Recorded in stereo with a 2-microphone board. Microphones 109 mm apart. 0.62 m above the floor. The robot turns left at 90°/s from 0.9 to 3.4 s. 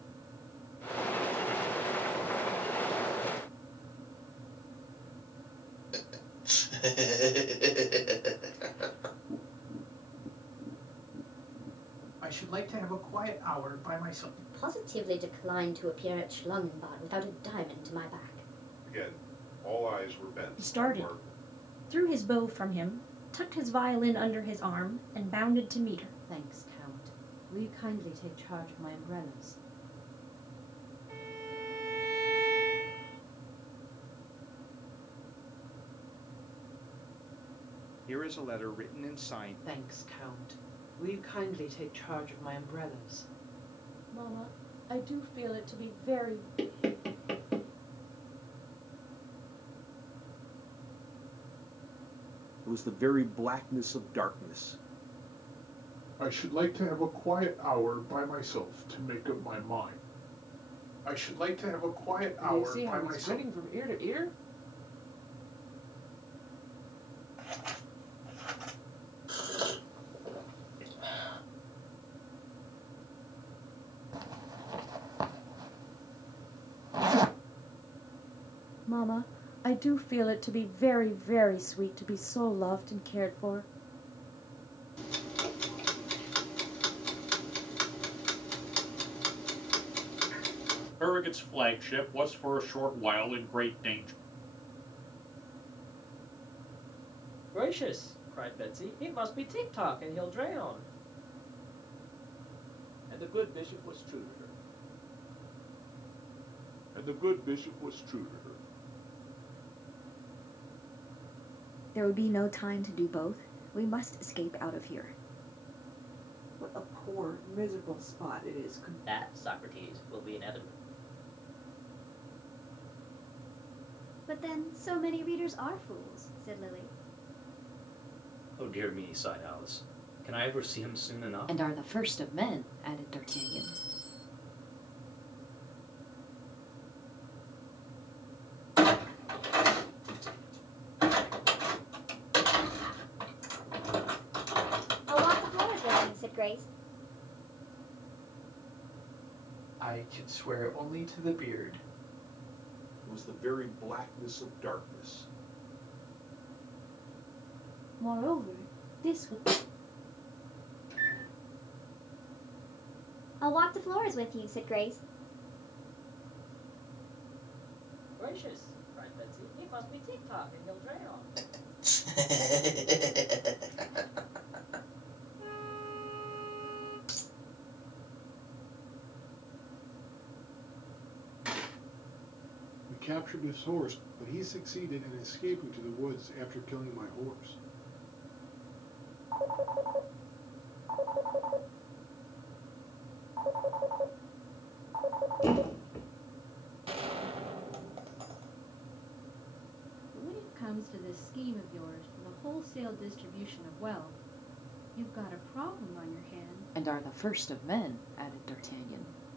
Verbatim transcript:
I should like to have a quiet hour by myself. I positively decline to appear at Schlangenbad without a diamond to my back. Again, all eyes were bent. He started, threw his bow from him, tucked his violin under his arm, and bounded to meet her. Thanks, Count. Will you kindly take charge of my umbrellas? Here is a letter written and signed. Thanks, Count. Will you kindly take charge of my umbrellas? Mama, I do feel it to be very... It was the very blackness of darkness. I should like to have a quiet hour by myself to make up my mind. I should like to have a quiet hour by myself. You see how he's grinning from ear to ear? Mama, I do feel it to be very, very sweet to be so loved and cared for. Harrogate's flagship was for a short while in great danger. Gracious, cried Betsy, he must be Tik-Tok and he'll drown. And the good bishop was true to her. And the good bishop was true to her. There will be no time to do both. We must escape out of here. What a poor, miserable spot it is. That, Socrates, will be inevitable. But then, so many readers are fools, said Lily. Oh dear me, sighed Alice. Can I ever see him soon enough? And are the first of men, added D'Artagnan. Grace. I can swear only to the beard. It was the very blackness of darkness. Moreover, this would... I'll walk the floors with you, said Grace. Gracious, cried Betsy, he must be Tik-Tok and he'll drown. Captured his horse, but he succeeded in escaping to the woods after killing my horse. But when it comes to this scheme of yours for the wholesale distribution of wealth, you've got a problem on your hands. And are the first of men, added D'Artagnan.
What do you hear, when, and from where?
5.9 s laughter: 10° left (ahead or behind), 2.5 m
9.3 s tapping: 25° right (ahead or behind), 1.7 m
12.2 s a man speaking: 45° right (ahead or behind), 3.5 m
14.4 s a woman speaking: 55° right (ahead or behind), 1.7 m
18.9 s a man speaking: 10° left (ahead or behind), 2.5 m
20.6 s a woman speaking: 30° right (ahead or behind), 1.1 m
26.3 s a woman speaking: 40° right (ahead or behind), 0.6 m
31.1 s a violin: 35° right (ahead or behind), 1.5 m
38.1 s a man speaking: 5° left (ahead or behind), 0.7 m
39.6 s a woman speaking: 10° left (ahead or behind), 1.8 m
44.1 s a woman speaking: 50° right (ahead or behind), 1.8 m
46.6 s knocking: centre (ahead or behind), 1.4 m
52.7 s a man speaking: 25° right (ahead or behind), 0.6 m
56.2 s a man speaking: 40° right (ahead or behind), 1.5 m
61.0 s a man speaking: centre (ahead or behind), 3 m
62.4 s a woman speaking: 35° right (ahead or behind), 1.2 m
67.4 s scissors: 5° right (ahead or behind), 3 m
69.3 s a gasp: 45° right (ahead or behind), 1.3 m
74.1 s a zipper: 40° right (ahead or behind), 0.6 m
78.9 s a woman speaking: 30° left (ahead or behind), 0.6 m
85.0 s ticking: 10° left (ahead or behind), 1.4 m
91.0 s a man speaking: 5° left (ahead or behind), 1.4 m
97.5 s a man speaking: 5° right (ahead or behind), 1.6 m
103.1 s a man speaking: 45° right (ahead or behind), 1.4 m
107.0 s a man speaking: 45° right (ahead or behind), 0.9 m
112.0 s a woman speaking: 25° left (ahead or behind), 0.6 m
116.6 s a woman speaking: 30° right (ahead or behind), 1.2 m
119.1 s a man speaking: centre (ahead or behind), 2 m
124.3 s a woman speaking: centre (ahead or behind), 0.9 m
128.6 s a man speaking: 10° right (ahead or behind), 2 m
131.5 s a woman speaking: 5° left (ahead or behind), 1.0 m
133.3 s a clink: 5° right (ahead or behind), 2.5 m
138.8 s a clunk: 40° right (ahead or behind), 3 m
145.1 s a woman speaking: 55° right (ahead or behind), 1.2 m
149.8 s a man speaking: 45° right (ahead or behind), 3.5 m
153.1 s a man speaking: 5° left (ahead or behind), 2 m
158.0 s a woman speaking: 30° right (ahead or behind), 1.3 m
159.5 s a snare drum: 10° left (ahead or behind), 3 m
160.9 s a microwave: 30° left (ahead or behind), 2.5 m
163.4 s a woman speaking: 30° left (ahead or behind), 0.7 m
168.2 s a man speaking: 40° right (ahead or behind), 2.5 m
171.4 s laughter: 45° right (ahead or behind), 3 m
175.4 s a flute: 60° right (ahead or behind), 1.1 m
177.1 s a dropped coin: 25° left (ahead or behind), 1.3 m
181.4 s a gunshot: 10° right (ahead or behind), 0.7 m
182.9 s a man speaking: 30° right (ahead or behind), 1.2 m
189.3 s a phone ringing: 45° right (ahead or behind), 1.6 m
195.4 s a thud: 30° left (ahead or behind), 0.9 m
196.9 s a gunshot: 65° right (ahead or behind), 0.7 m
200.1 s a woman speaking: 15° right (ahead or behind), 1.2 m
206.8 s a woman speaking: 30° left (ahead or behind), 0.6 m